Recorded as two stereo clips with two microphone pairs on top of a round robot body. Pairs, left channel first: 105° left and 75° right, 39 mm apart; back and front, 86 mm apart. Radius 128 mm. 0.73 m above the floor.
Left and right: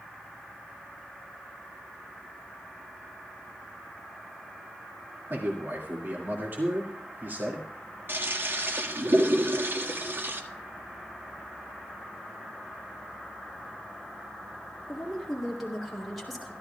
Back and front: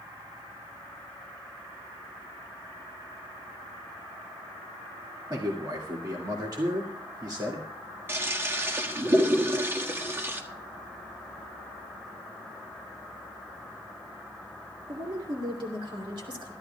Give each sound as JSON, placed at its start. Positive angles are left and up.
{"t": 5.3, "sound": "a man speaking", "azimuth_deg": -40, "distance_m": 2.0}
{"t": 8.1, "sound": "a toilet flushing", "azimuth_deg": -55, "distance_m": 1.6}
{"t": 14.9, "sound": "a woman speaking", "azimuth_deg": 20, "distance_m": 3.0}